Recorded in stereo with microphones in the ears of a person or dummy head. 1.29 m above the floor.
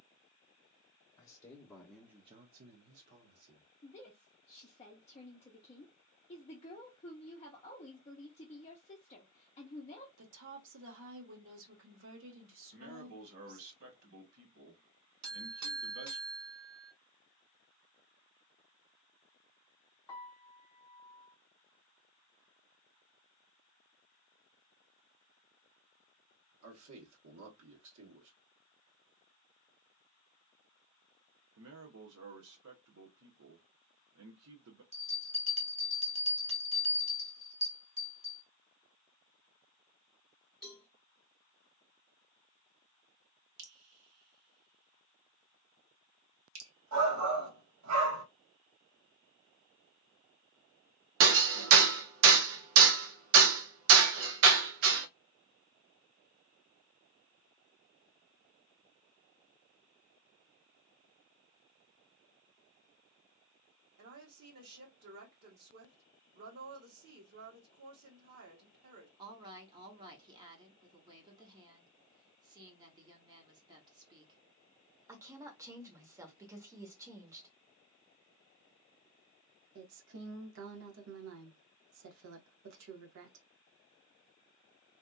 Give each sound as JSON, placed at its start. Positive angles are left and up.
{"t": 1.2, "sound": "a man speaking", "side_deg": 25, "distance_m": 1.1}
{"t": 3.8, "sound": "a woman speaking", "side_deg": 30, "distance_m": 0.7}
{"t": 10.2, "sound": "a woman speaking", "side_deg": -65, "distance_m": 1.3}
{"t": 12.7, "sound": "a man speaking", "side_deg": -55, "distance_m": 1.4}
{"t": 15.2, "sound": "a buzzer", "side_deg": -55, "distance_m": 1.8}
{"t": 20.1, "sound": "a piano", "side_deg": 15, "distance_m": 0.8}
{"t": 26.6, "sound": "a man speaking", "side_deg": -80, "distance_m": 1.2}
{"t": 31.6, "sound": "a man speaking", "side_deg": -75, "distance_m": 0.8}
{"t": 34.9, "sound": "a bell", "side_deg": -25, "distance_m": 0.5}
{"t": 40.6, "sound": "a cowbell", "side_deg": 0, "distance_m": 1.3}
{"t": 43.6, "sound": "dripping", "side_deg": -85, "distance_m": 1.1}
{"t": 46.9, "sound": "a shout", "side_deg": -85, "distance_m": 1.6}
{"t": 51.2, "sound": "hammering", "side_deg": -70, "distance_m": 0.6}
{"t": 64.0, "sound": "a woman speaking", "side_deg": -55, "distance_m": 1.3}
{"t": 69.2, "sound": "a woman speaking", "side_deg": -20, "distance_m": 0.7}
{"t": 75.1, "sound": "a woman speaking", "side_deg": -10, "distance_m": 0.9}
{"t": 79.8, "sound": "a woman speaking", "side_deg": -65, "distance_m": 0.8}